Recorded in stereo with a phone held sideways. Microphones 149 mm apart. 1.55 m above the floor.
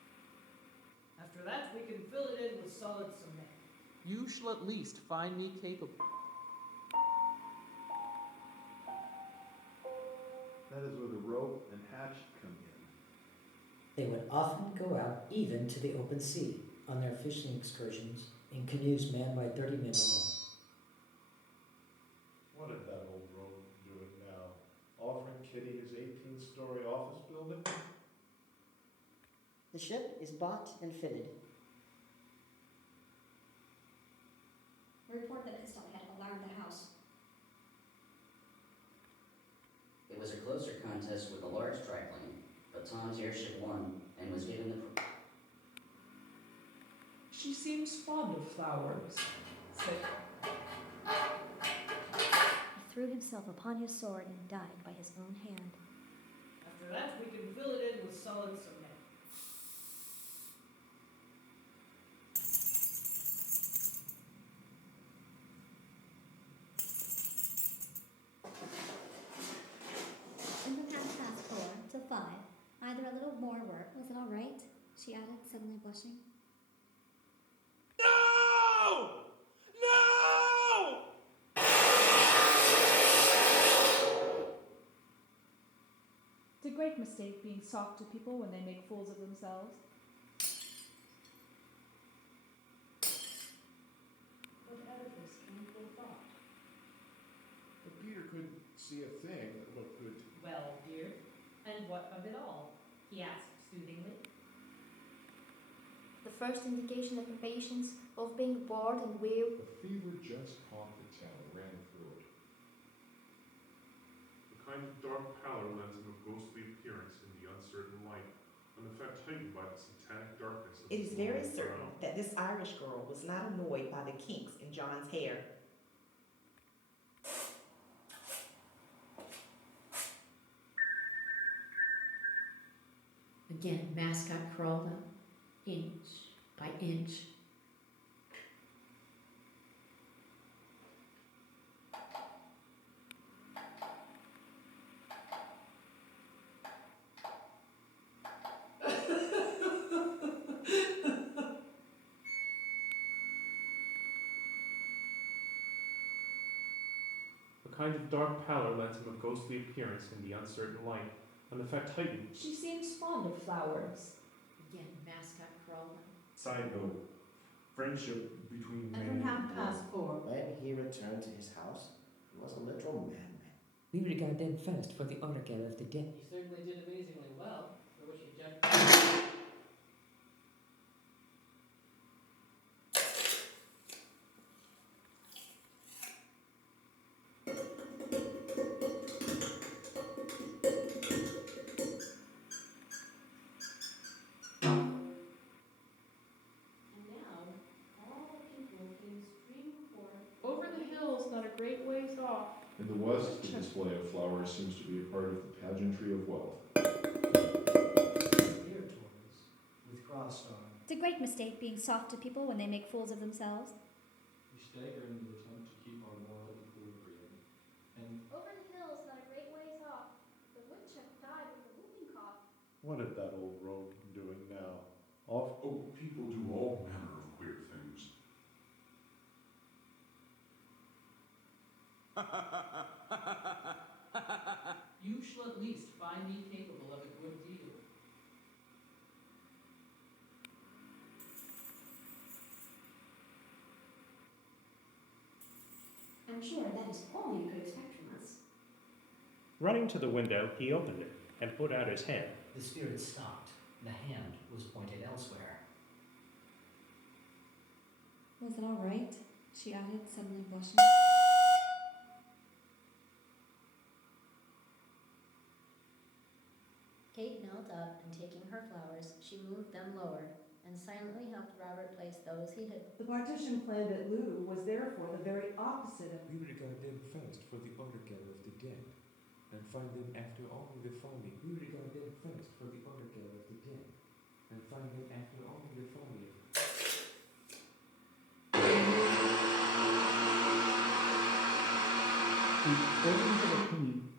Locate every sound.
1.2 s a man speaking: centre (ahead or behind), 0.9 m; by 3.5 s 5° left (ahead or behind), 3.5 m
4.0 s a woman speaking: 25° right (ahead or behind), 0.6 m
6.0 s a piano: 55° right (ahead or behind), 0.9 m
10.7 s a man speaking: 10° right (ahead or behind), 1.1 m
14.0 s a man speaking: 55° left (ahead or behind), 1.4 m
19.9 s a bell: 30° right (ahead or behind), 2.5 m
22.5 s a man speaking: 60° left (ahead or behind), 2.5 m
27.6 s chopping: 35° right (ahead or behind), 1.8 m
29.7 s a man speaking: 55° left (ahead or behind), 1.1 m
35.1 s a woman speaking: 50° left (ahead or behind), 3.5 m
40.1 s a man speaking: 30° left (ahead or behind), 3.5 m
45.0 s a clap: 60° left (ahead or behind), 0.8 m
47.3 s a woman speaking: 85° right, 1.5 m
49.2 s scissors: 20° left (ahead or behind), 3.5 m
52.8 s a woman speaking: 10° right (ahead or behind), 0.6 m
56.6 s a man speaking: 55° left (ahead or behind), 2.5 m
59.2 s a hiss: 25° right (ahead or behind), 3 m
62.4 s keys jangling: 20° right (ahead or behind), 0.6 m
68.4 s footsteps: 10° right (ahead or behind), 3.5 m; by 71.7 s 25° right (ahead or behind), 2 m
70.7 s a woman speaking: 60° right (ahead or behind), 1.0 m
73.9 s a woman speaking: 80° left, 0.7 m
78.0 s a scream: 40° right (ahead or behind), 0.6 m
81.6 s a drill: 10° left (ahead or behind), 1.0 m
86.6 s a woman speaking: 25° left (ahead or behind), 0.6 m
90.4 s breaking glass: 30° left (ahead or behind), 1.4 m
94.7 s a woman speaking: 75° left (ahead or behind), 3.5 m
97.8 s a man speaking: 75° left (ahead or behind), 0.9 m
100.3 s a woman speaking: 10° right (ahead or behind), 1.9 m
106.2 s a woman speaking: 15° left (ahead or behind), 0.9 m
109.6 s a man speaking: 65° right (ahead or behind), 1.1 m
114.5 s a man speaking: 15° right (ahead or behind), 4 m
120.9 s a woman speaking: 50° left (ahead or behind), 1.4 m
127.2 s a squeak: 15° right (ahead or behind), 1.3 m
130.8 s an alarm: 35° right (ahead or behind), 1.3 m
133.5 s a woman speaking: 85° left, 1.5 m
138.3 s a clunk: 85° left, 2 m
141.9 s an alarm clock: 45° left (ahead or behind), 3.5 m
148.8 s a giggle: 50° left (ahead or behind), 3.5 m
152.2 s a flute: 55° left (ahead or behind), 1.6 m
157.7 s a man speaking: 55° right (ahead or behind), 0.8 m
162.3 s a woman speaking: 50° right (ahead or behind), 1.1 m
164.6 s a woman speaking: 75° right (ahead or behind), 1.7 m
166.4 s a man speaking: 15° left (ahead or behind), 3 m
168.9 s a woman speaking: centre (ahead or behind), 3.5 m
170.2 s a man speaking: 60° left (ahead or behind), 1.4 m
173.9 s a man speaking: 45° right (ahead or behind), 0.9 m
176.1 s a man speaking: 50° left (ahead or behind), 3 m
178.6 s a door slam: 25° left (ahead or behind), 0.6 m
182.9 s chewing: 40° left (ahead or behind), 1.1 m
187.5 s dishes clattering: 70° left (ahead or behind), 2.5 m
192.0 s a squeak: 50° left (ahead or behind), 2.5 m
194.6 s a snare drum: 60° left (ahead or behind), 4 m
196.9 s a woman speaking: 85° left, 3.5 m
200.4 s a woman speaking: 75° left (ahead or behind), 1.7 m
202.8 s a man speaking: 25° right (ahead or behind), 1.9 m
206.8 s dishes clattering: 10° right (ahead or behind), 0.5 m
208.6 s a man speaking: 25° right (ahead or behind), 3 m
210.9 s a woman speaking: 60° left (ahead or behind), 0.6 m
214.5 s a man speaking: 75° left (ahead or behind), 4 m
218.3 s a woman speaking: 20° left (ahead or behind), 3 m
222.8 s a man speaking: 45° left (ahead or behind), 0.7 m
225.6 s a man speaking: 50° left (ahead or behind), 4 m
232.2 s laughter: 35° right (ahead or behind), 0.5 m
235.0 s a woman speaking: 65° left (ahead or behind), 4.5 m
241.2 s keys jangling: 10° right (ahead or behind), 4 m
246.3 s a woman speaking: 75° left (ahead or behind), 2.5 m
249.6 s a man speaking: 55° left (ahead or behind), 0.7 m
252.5 s a man speaking: 50° right (ahead or behind), 2 m
258.4 s a woman speaking: 65° left (ahead or behind), 1.0 m
260.8 s an alarm: 20° left (ahead or behind), 0.9 m
267.1 s a woman speaking: centre (ahead or behind), 1.8 m
273.0 s a woman speaking: 85° left, 0.9 m
276.3 s a man speaking: 65° left (ahead or behind), 1.1 m
281.4 s a man speaking: 80° left, 1.2 m
286.5 s chewing: 20° right (ahead or behind), 3.5 m
288.5 s a blender: 30° right (ahead or behind), 1.3 m
292.6 s a man speaking: 20° left (ahead or behind), 0.7 m